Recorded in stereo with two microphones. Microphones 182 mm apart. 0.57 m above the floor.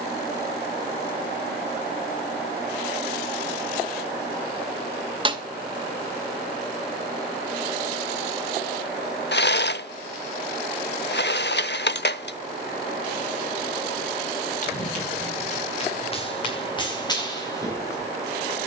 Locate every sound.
5.2 s a snare drum: 30° right (ahead or behind), 2.5 m
9.3 s a rattle: 70° left (ahead or behind), 0.7 m
14.6 s running footsteps: 45° left (ahead or behind), 7 m; by 18.1 s 15° left (ahead or behind), 6.5 m